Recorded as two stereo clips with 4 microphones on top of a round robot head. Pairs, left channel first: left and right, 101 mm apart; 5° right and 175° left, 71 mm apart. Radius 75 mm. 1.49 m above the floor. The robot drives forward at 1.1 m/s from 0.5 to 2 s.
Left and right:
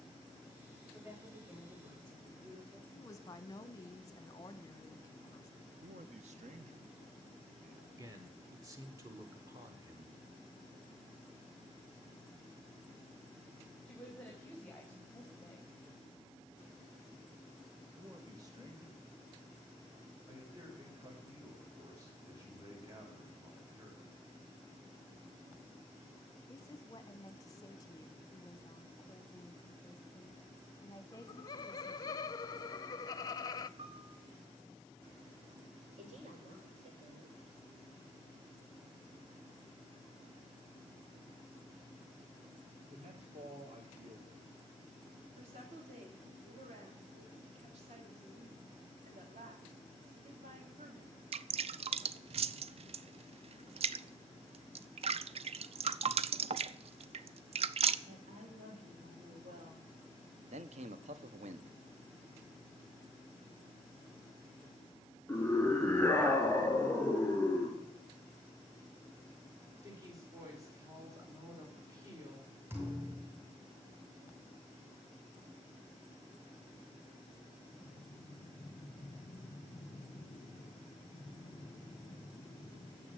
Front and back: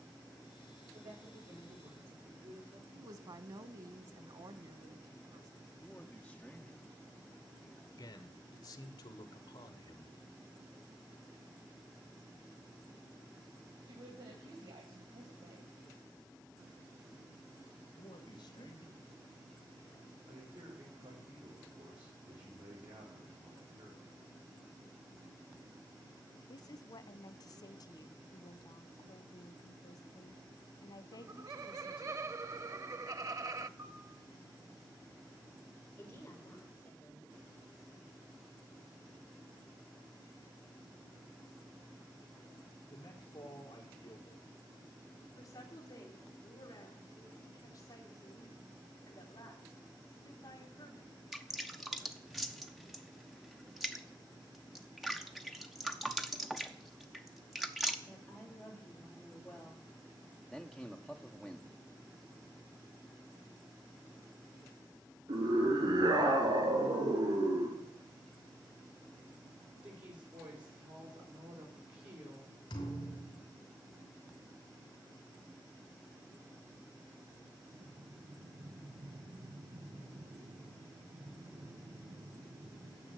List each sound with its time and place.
0.9 s a woman speaking: 150° right, 5 m; by 2.8 s 155° right, 6 m
2.9 s a woman speaking: 145° left, 1.2 m
5.8 s a man speaking: 85° right, 1.1 m
8.0 s a man speaking: 30° right, 1.1 m
13.8 s a woman speaking: 170° left, 2.5 m
18.0 s a man speaking: 30° right, 1.9 m
20.3 s a man speaking: 150° right, 6.5 m
26.5 s a woman speaking: 25° left, 0.7 m
31.1 s laughter: 140° left, 0.7 m
33.8 s a piano: 135° right, 3.5 m
36.0 s a woman speaking: 85° right, 6.5 m
42.9 s a man speaking: 50° right, 1.4 m
45.4 s a woman speaking: 60° right, 3 m
51.3 s dripping: 95° right, 0.6 m
58.1 s a woman speaking: 100° right, 4 m
60.5 s a man speaking: 90° right, 1.0 m
65.3 s a scream: 160° left, 4 m
69.8 s a woman speaking: 150° right, 4.5 m
72.7 s a thud: 15° right, 2.0 m
77.7 s breathing: 150° left, 1.4 m